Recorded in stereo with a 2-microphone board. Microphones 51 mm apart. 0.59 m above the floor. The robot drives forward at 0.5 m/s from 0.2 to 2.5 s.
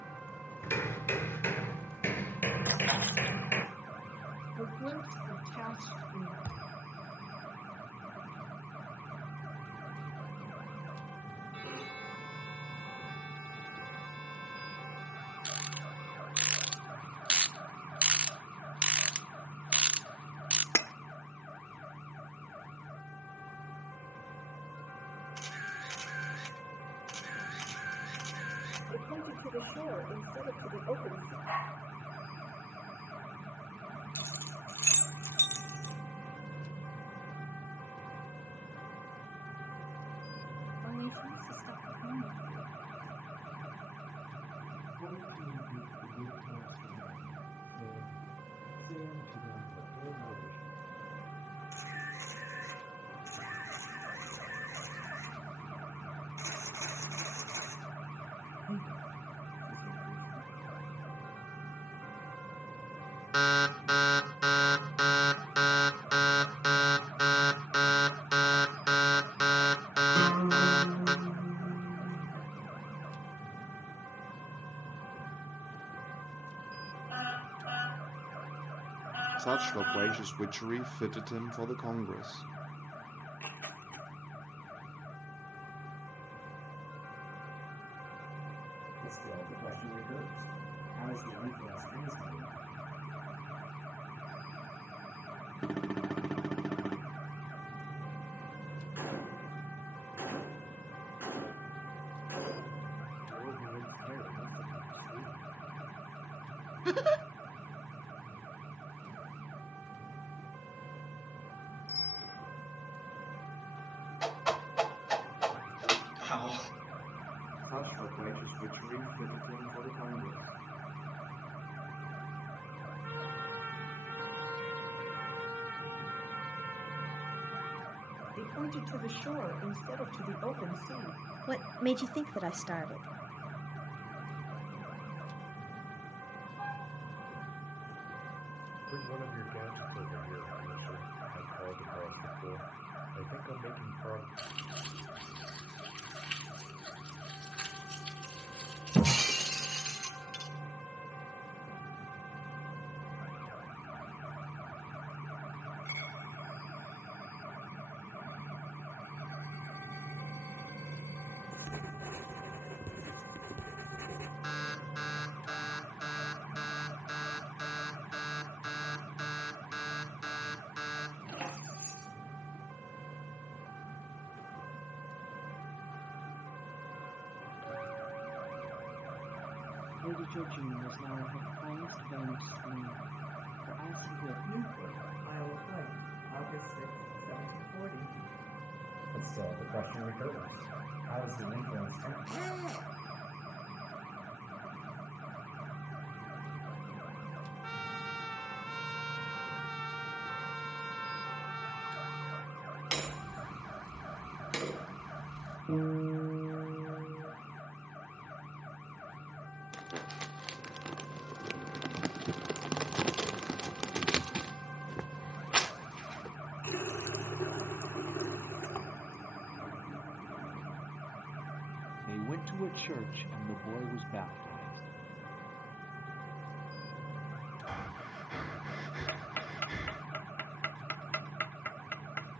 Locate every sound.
0.6 s hammering: 55° left (ahead or behind), 2 m; by 3.6 s 40° left (ahead or behind), 3 m
2.6 s a splash: 30° right (ahead or behind), 2.5 m
4.6 s a woman speaking: 15° right (ahead or behind), 6 m
6.5 s a thud: 30° right (ahead or behind), 2.5 m
11.5 s a violin: 25° right (ahead or behind), 5.5 m
15.4 s a rattle: 25° right (ahead or behind), 0.5 m
20.8 s breaking glass: 65° left (ahead or behind), 0.7 m
25.4 s a camera shutter: 15° right (ahead or behind), 3.5 m
28.9 s a woman speaking: 45° right (ahead or behind), 9 m
31.4 s a dog barking: 35° right (ahead or behind), 9.5 m
34.1 s keys jangling: 55° left (ahead or behind), 1.3 m
40.8 s a woman speaking: 60° right (ahead or behind), 1.4 m
45.0 s a man speaking: 35° right (ahead or behind), 5 m
51.7 s a camera shutter: 75° right (ahead or behind), 6.5 m
58.4 s a man speaking: 50° right (ahead or behind), 7.5 m
63.3 s an alarm: centre (ahead or behind), 2.5 m
70.2 s a guitar: 75° right (ahead or behind), 4.5 m
77.1 s a car horn: 45° right (ahead or behind), 9.5 m
79.4 s a man speaking: 5° left (ahead or behind), 0.8 m
83.2 s tearing paper: 40° left (ahead or behind), 1.4 m
89.0 s a man speaking: 80° right, 5 m
95.6 s a gunshot: 15° left (ahead or behind), 1.5 m
99.0 s a gunshot: 50° right (ahead or behind), 6 m
103.3 s a man speaking: 35° right (ahead or behind), 1.6 m
106.8 s a giggle: 15° right (ahead or behind), 0.8 m
111.9 s a bicycle bell: 80° right, 8 m
114.2 s a whoosh: 10° left (ahead or behind), 1.4 m
117.6 s a man speaking: 40° right (ahead or behind), 6 m
123.0 s a trumpet: 40° right (ahead or behind), 9 m
128.4 s a woman speaking: 15° left (ahead or behind), 2.5 m
131.5 s a woman speaking: 5° left (ahead or behind), 0.6 m
136.6 s a flute: 25° left (ahead or behind), 4 m
138.9 s a man speaking: 45° left (ahead or behind), 2.5 m
144.4 s keys jangling: 15° left (ahead or behind), 4 m
148.9 s breaking glass: centre (ahead or behind), 6 m
155.8 s a dropped coin: 75° right (ahead or behind), 8.5 m
161.5 s writing: 55° right (ahead or behind), 1.0 m
164.4 s an alarm: 5° right (ahead or behind), 4 m
171.3 s keys jangling: 20° right (ahead or behind), 6.5 m
177.6 s a clink: 30° right (ahead or behind), 5 m
180.0 s a woman speaking: 25° left (ahead or behind), 1.0 m
184.4 s a woman speaking: 55° right (ahead or behind), 7 m
189.1 s a man speaking: 45° right (ahead or behind), 3.5 m
192.2 s a squeak: 5° right (ahead or behind), 1.8 m
197.6 s a trumpet: 10° left (ahead or behind), 1.4 m
202.9 s hammering: 10° left (ahead or behind), 2.5 m
205.7 s a guitar: 70° right (ahead or behind), 4.5 m
209.7 s crumpling: 20° right (ahead or behind), 0.7 m
216.6 s a running tap: 55° left (ahead or behind), 0.6 m
222.1 s a man speaking: 30° left (ahead or behind), 1.0 m
227.7 s breathing: 15° left (ahead or behind), 0.5 m
229.1 s ticking: 40° left (ahead or behind), 0.7 m